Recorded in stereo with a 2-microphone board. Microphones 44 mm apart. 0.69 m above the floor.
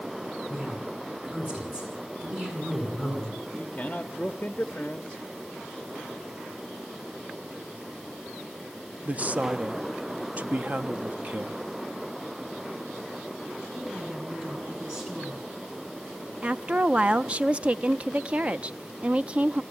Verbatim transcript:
We have constants. We have no mode. You cannot provoke interference. This sighting to be handled with care. After a while, she was taken to the carriage, and we came home.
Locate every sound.
0.5 s a woman speaking: 20° right (ahead or behind), 9 m
3.5 s a man speaking: 20° left (ahead or behind), 0.9 m
9.1 s a woman speaking: 30° right (ahead or behind), 0.7 m
13.7 s a woman speaking: 15° right (ahead or behind), 7.5 m
16.4 s a woman speaking: 25° right (ahead or behind), 0.5 m